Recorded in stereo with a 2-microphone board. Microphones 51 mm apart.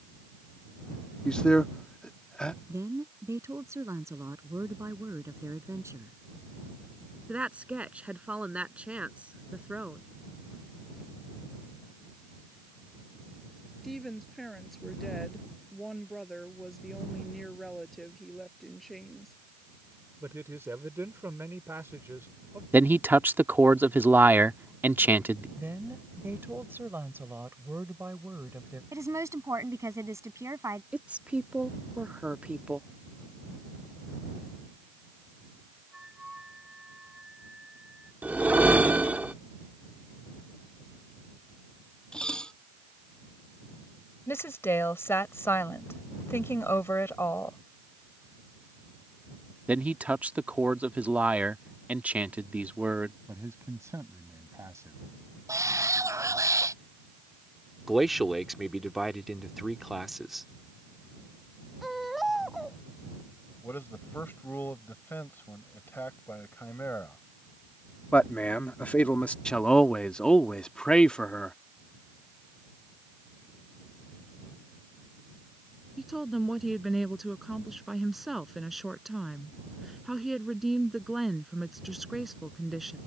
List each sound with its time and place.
1.2 s a man speaking: 20° left (ahead or behind)
2.7 s a woman speaking: 70° right (ahead or behind)
7.3 s a woman speaking: 25° right (ahead or behind)
13.8 s a woman speaking: 5° left (ahead or behind)
20.2 s a man speaking: 55° right (ahead or behind)
22.7 s a man speaking: 40° right (ahead or behind)
25.6 s a woman speaking: 50° right (ahead or behind)
28.9 s a woman speaking: 75° right (ahead or behind)
30.9 s a woman speaking: 25° right (ahead or behind)
35.9 s a flute: 15° right (ahead or behind)
38.2 s a whoosh: 30° right (ahead or behind)
42.1 s dishes clattering: 15° left (ahead or behind)
44.3 s a woman speaking: 55° left (ahead or behind)
49.7 s a man speaking: 30° right (ahead or behind)
53.3 s a man speaking: 70° right (ahead or behind)
55.5 s a shout: 85° right
57.9 s a man speaking: 5° right (ahead or behind)
61.8 s a baby crying: centre (ahead or behind)
63.6 s a man speaking: 45° left (ahead or behind)
68.1 s a man speaking: 30° left (ahead or behind)
69.5 s a man speaking: 15° left (ahead or behind)
76.0 s a woman speaking: centre (ahead or behind)